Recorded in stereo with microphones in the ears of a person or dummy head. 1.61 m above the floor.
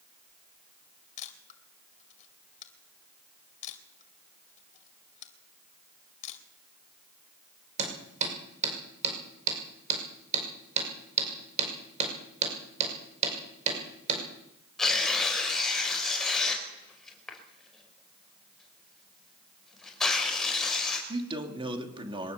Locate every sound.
1.2 s a camera shutter: 45° left (ahead or behind), 2.5 m
7.8 s hammering: 35° right (ahead or behind), 6 m
14.8 s tearing paper: 5° left (ahead or behind), 5.5 m
21.1 s a man speaking: 25° right (ahead or behind), 3.5 m